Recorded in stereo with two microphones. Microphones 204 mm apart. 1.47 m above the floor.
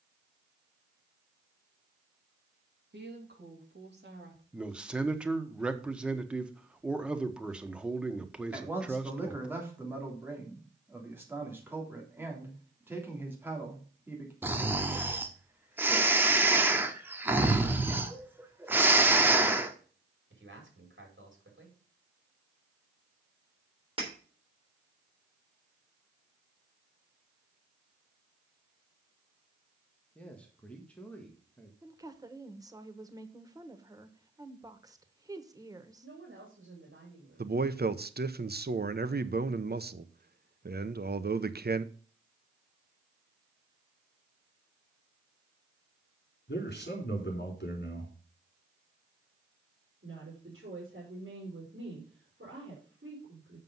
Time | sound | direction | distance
2.9 | a woman speaking | 55° right (ahead or behind) | 3 m
4.5 | a man speaking | 5° right (ahead or behind) | 1.2 m
8.5 | a man speaking | 10° right (ahead or behind) | 3 m
14.4 | snoring | 10° right (ahead or behind) | 1.2 m
20.3 | a man speaking | 65° right (ahead or behind) | 5 m
24.0 | breaking glass | 30° right (ahead or behind) | 3.5 m
30.1 | a man speaking | 5° left (ahead or behind) | 1.7 m
31.8 | a woman speaking | 15° right (ahead or behind) | 1.3 m
36.0 | a woman speaking | 80° right | 3 m
37.4 | a man speaking | 50° right (ahead or behind) | 0.8 m
46.5 | a man speaking | 55° left (ahead or behind) | 3.5 m
50.0 | a woman speaking | 65° right (ahead or behind) | 4.5 m